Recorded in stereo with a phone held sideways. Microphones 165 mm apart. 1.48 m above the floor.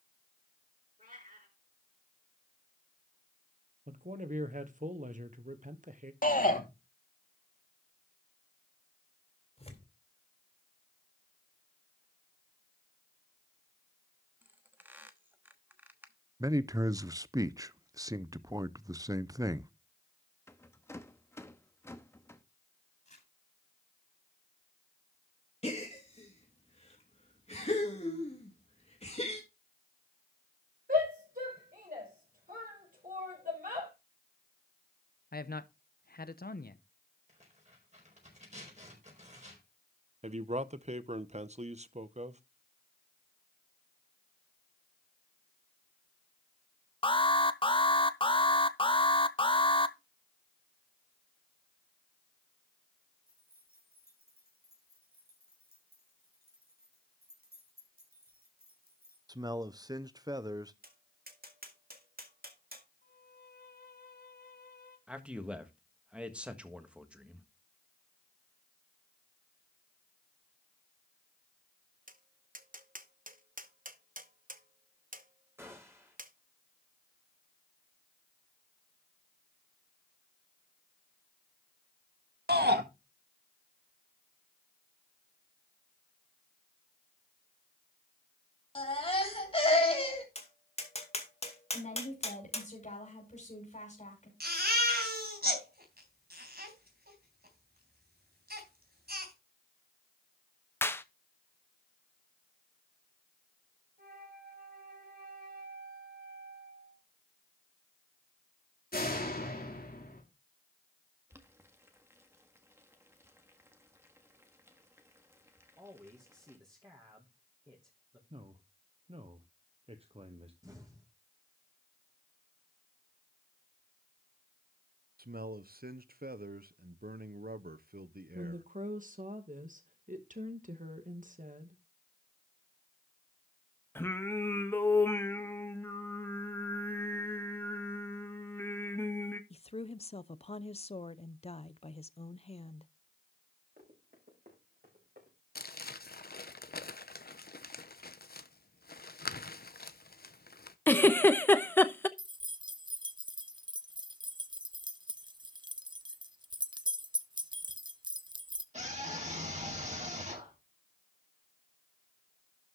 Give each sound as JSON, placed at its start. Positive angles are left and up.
{"t": 1.0, "sound": "a cat meowing", "side_deg": -55, "distance_m": 6.0}
{"t": 3.9, "sound": "a man speaking", "side_deg": -50, "distance_m": 1.1}
{"t": 6.2, "sound": "a shout", "side_deg": 55, "distance_m": 2.5}
{"t": 9.6, "sound": "tearing paper", "side_deg": 40, "distance_m": 3.0}
{"t": 14.4, "sound": "a squeak", "side_deg": -10, "distance_m": 1.1}
{"t": 16.4, "sound": "a man speaking", "side_deg": -20, "distance_m": 0.5}
{"t": 20.5, "sound": "a rattle", "side_deg": 15, "distance_m": 0.9}
{"t": 23.1, "sound": "crumpling", "side_deg": 45, "distance_m": 6.0}
{"t": 25.6, "sound": "a gasp", "side_deg": 40, "distance_m": 3.0}
{"t": 30.9, "sound": "a shout", "side_deg": -60, "distance_m": 5.0}
{"t": 35.3, "sound": "a man speaking", "side_deg": 65, "distance_m": 0.8}
{"t": 37.3, "sound": "tearing paper", "side_deg": -45, "distance_m": 4.5}
{"t": 40.2, "sound": "a man speaking", "side_deg": -45, "distance_m": 0.6}
{"t": 47.0, "sound": "an alarm", "side_deg": 30, "distance_m": 0.7}
{"t": 53.3, "sound": "keys jangling", "side_deg": -65, "distance_m": 3.5}
{"t": 59.3, "sound": "a man speaking", "side_deg": -25, "distance_m": 0.7}
{"t": 60.8, "sound": "tapping", "side_deg": -65, "distance_m": 1.9}
{"t": 63.0, "sound": "a violin", "side_deg": 80, "distance_m": 5.5}
{"t": 65.1, "sound": "a man speaking", "side_deg": -5, "distance_m": 1.5}
{"t": 72.1, "sound": "tapping", "side_deg": -55, "distance_m": 0.9}
{"t": 75.6, "sound": "a gunshot", "side_deg": -15, "distance_m": 2.5}
{"t": 82.5, "sound": "a shout", "side_deg": -80, "distance_m": 1.7}
{"t": 88.8, "sound": "a baby crying", "side_deg": 35, "distance_m": 3.0}
{"t": 90.3, "sound": "tapping", "side_deg": 40, "distance_m": 2.0}
{"t": 91.7, "sound": "a woman speaking", "side_deg": 45, "distance_m": 5.5}
{"t": 94.4, "sound": "a baby crying", "side_deg": -70, "distance_m": 3.5}
{"t": 100.8, "sound": "a clap", "side_deg": 15, "distance_m": 0.7}
{"t": 104.0, "sound": "a flute", "side_deg": -65, "distance_m": 3.5}
{"t": 108.9, "sound": "a door slam", "side_deg": 65, "distance_m": 2.5}
{"t": 111.3, "sound": "boiling", "side_deg": -15, "distance_m": 1.5}
{"t": 115.8, "sound": "a man speaking", "side_deg": -25, "distance_m": 2.5}
{"t": 118.3, "sound": "a man speaking", "side_deg": -35, "distance_m": 0.9}
{"t": 120.6, "sound": "an explosion", "side_deg": -20, "distance_m": 2.5}
{"t": 125.2, "sound": "a man speaking", "side_deg": -65, "distance_m": 0.7}
{"t": 128.3, "sound": "a woman speaking", "side_deg": -55, "distance_m": 1.1}
{"t": 133.9, "sound": "singing", "side_deg": 15, "distance_m": 1.2}
{"t": 139.5, "sound": "a woman speaking", "side_deg": 40, "distance_m": 0.5}
{"t": 143.8, "sound": "running footsteps", "side_deg": -60, "distance_m": 6.0}
{"t": 145.6, "sound": "crumpling", "side_deg": 70, "distance_m": 0.7}
{"t": 150.9, "sound": "a giggle", "side_deg": 15, "distance_m": 0.6}
{"t": 152.2, "sound": "keys jangling", "side_deg": -30, "distance_m": 0.6}
{"t": 158.7, "sound": "a scream", "side_deg": -45, "distance_m": 5.0}